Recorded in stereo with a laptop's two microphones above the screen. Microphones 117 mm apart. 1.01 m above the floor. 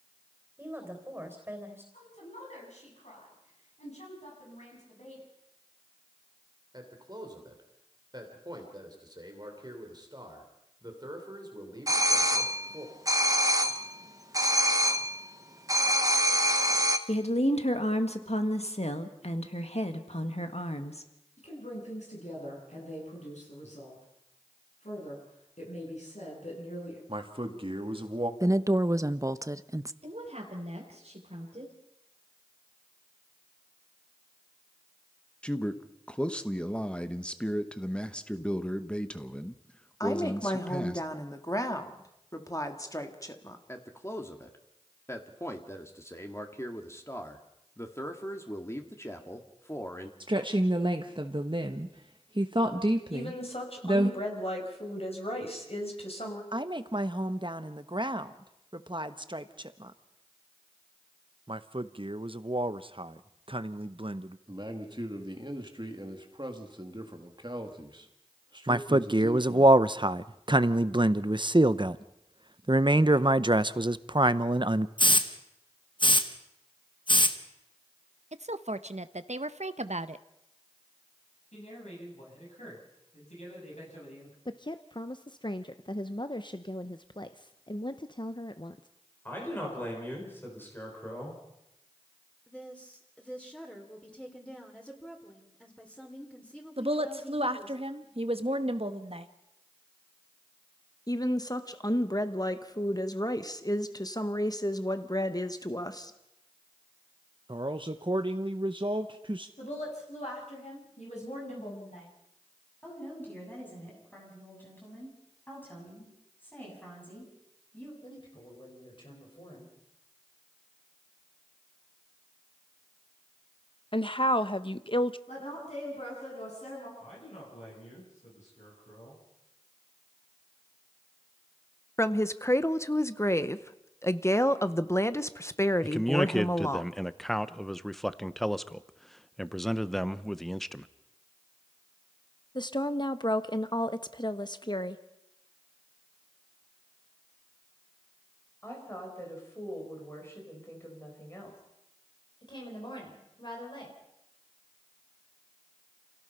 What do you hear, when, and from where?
0.6 s a woman speaking: 15° right (ahead or behind), 3.5 m
1.9 s a woman speaking: 75° left (ahead or behind), 7.5 m
6.7 s a man speaking: 35° right (ahead or behind), 3 m
11.9 s a doorbell: 30° right (ahead or behind), 1.0 m
17.1 s a woman speaking: 65° left (ahead or behind), 1.6 m
21.4 s a woman speaking: 80° left, 10 m
27.1 s a man speaking: 50° right (ahead or behind), 2.5 m
28.4 s a woman speaking: 25° right (ahead or behind), 0.9 m
30.0 s a woman speaking: 70° right (ahead or behind), 3.5 m
35.4 s a man speaking: 10° left (ahead or behind), 0.9 m
40.0 s a woman speaking: 30° left (ahead or behind), 1.5 m
43.7 s a man speaking: 25° left (ahead or behind), 1.9 m
50.2 s a woman speaking: 45° right (ahead or behind), 1.2 m
53.1 s a woman speaking: 60° left (ahead or behind), 6 m
56.5 s a woman speaking: 40° right (ahead or behind), 1.2 m
61.5 s a man speaking: 50° right (ahead or behind), 0.9 m
64.5 s a man speaking: 40° right (ahead or behind), 1.9 m
68.7 s a man speaking: 40° right (ahead or behind), 0.6 m
75.0 s a hiss: 45° left (ahead or behind), 0.9 m
78.3 s a woman speaking: 75° right (ahead or behind), 0.6 m
81.5 s a man speaking: 75° left (ahead or behind), 8.5 m
84.5 s a woman speaking: 40° left (ahead or behind), 0.7 m
89.2 s a man speaking: 15° left (ahead or behind), 4.5 m
92.5 s a woman speaking: 10° left (ahead or behind), 3 m
96.8 s a woman speaking: 55° right (ahead or behind), 1.1 m
101.1 s a woman speaking: 30° left (ahead or behind), 0.8 m
107.5 s a man speaking: 45° right (ahead or behind), 0.8 m
109.6 s a woman speaking: 75° left (ahead or behind), 5.5 m
112.8 s a woman speaking: 15° left (ahead or behind), 7.5 m
118.0 s a man speaking: 45° left (ahead or behind), 5.5 m
123.9 s a woman speaking: 45° left (ahead or behind), 0.6 m
125.3 s a woman speaking: 70° left (ahead or behind), 9.5 m
127.0 s a man speaking: 85° left, 9 m
132.0 s a woman speaking: 25° left (ahead or behind), 0.8 m
135.8 s a man speaking: 5° left (ahead or behind), 0.7 m
142.6 s a woman speaking: 40° left (ahead or behind), 1.1 m
148.6 s a woman speaking: 20° left (ahead or behind), 4.5 m
152.4 s a woman speaking: 40° left (ahead or behind), 5 m